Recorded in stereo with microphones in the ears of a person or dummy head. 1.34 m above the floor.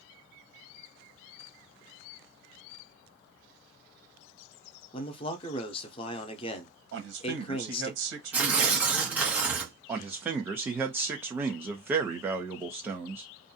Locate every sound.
4.9 s a man speaking: 35° left (ahead or behind), 0.5 m
6.9 s a man speaking: 85° right, 1.4 m
8.3 s tearing paper: 15° right (ahead or behind), 0.9 m
9.9 s a man speaking: 20° right (ahead or behind), 0.6 m